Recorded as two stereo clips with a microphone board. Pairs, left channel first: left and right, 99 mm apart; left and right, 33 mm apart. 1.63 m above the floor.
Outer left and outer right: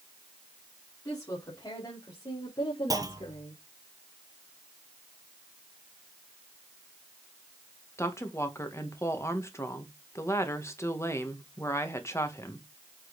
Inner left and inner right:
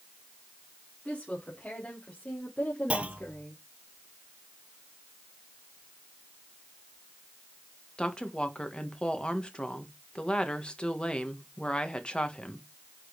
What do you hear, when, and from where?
1.1 s a woman speaking: 35° left (ahead or behind), 4 m; by 3.6 s 55° left (ahead or behind), 3.5 m
2.9 s a clunk: 35° right (ahead or behind), 1.0 m
8.0 s a woman speaking: 25° left (ahead or behind), 1.6 m